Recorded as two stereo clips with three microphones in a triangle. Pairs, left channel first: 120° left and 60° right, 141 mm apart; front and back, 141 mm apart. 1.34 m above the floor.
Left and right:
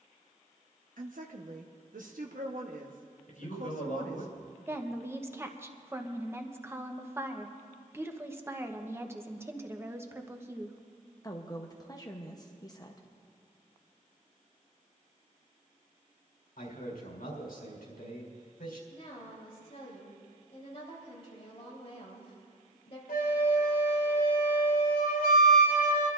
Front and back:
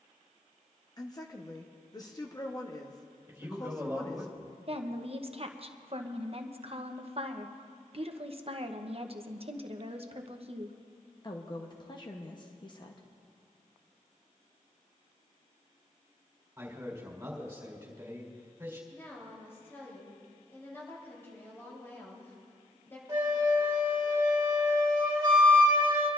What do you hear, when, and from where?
1.0 s a woman speaking: 65° right, 1.0 m
3.3 s a man speaking: 100° left, 4.5 m
4.7 s a woman speaking: 130° right, 1.0 m
11.2 s a woman speaking: 55° left, 0.9 m
16.6 s a man speaking: 105° left, 4 m
18.9 s a woman speaking: 75° left, 3.5 m
23.1 s a flute: 115° left, 2.5 m